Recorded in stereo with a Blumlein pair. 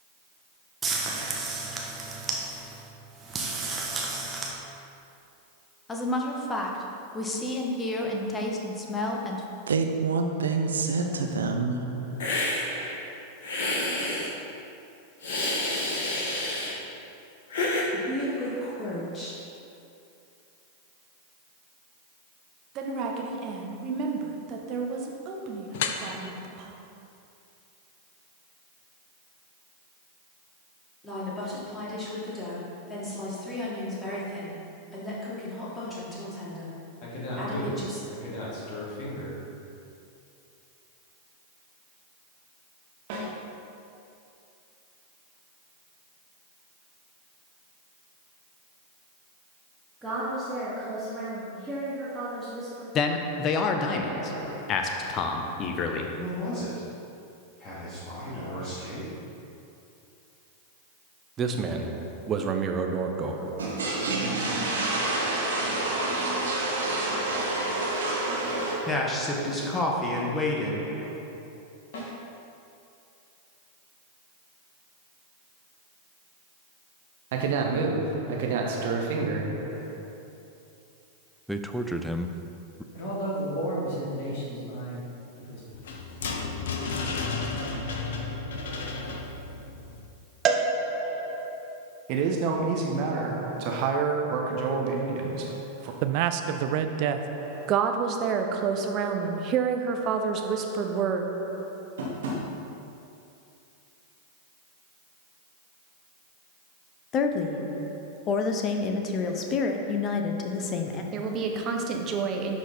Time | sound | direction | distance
0.8 | frying | 20° right | 1.4 m
5.9 | a woman speaking | 15° left | 1.3 m
9.7 | a woman speaking | 70° right | 0.8 m
12.2 | a hiss | 60° left | 1.6 m
17.9 | a woman speaking | 25° left | 1.4 m
22.8 | a woman speaking | 35° right | 1.3 m
25.7 | dripping | 55° left | 0.6 m
31.0 | a woman speaking | 10° left | 3 m
37.0 | a man speaking | 35° left | 3 m
43.1 | a snare drum | 45° right | 2.5 m
50.0 | a woman speaking | 5° right | 3 m
53.0 | a man speaking | 30° left | 0.8 m
56.1 | a man speaking | 35° left | 2.5 m
61.4 | a man speaking | 25° right | 0.9 m
63.6 | a toilet flushing | 70° right | 1.8 m
68.9 | a man speaking | 15° left | 1.6 m
71.9 | a snare drum | 55° left | 2 m
77.3 | a man speaking | 55° right | 1.4 m
81.5 | a man speaking | straight ahead | 0.5 m
82.9 | a man speaking | 45° left | 3 m
85.7 | a rattle | 60° left | 0.9 m
90.5 | a cowbell | 30° right | 1.4 m
92.1 | a man speaking | 45° right | 1.3 m
96.0 | a man speaking | 50° right | 0.6 m
97.7 | a woman speaking | 35° right | 0.8 m
102.0 | tapping | 60° right | 1.7 m
107.1 | a woman speaking | 30° left | 1.0 m
111.1 | a woman speaking | 30° right | 1.1 m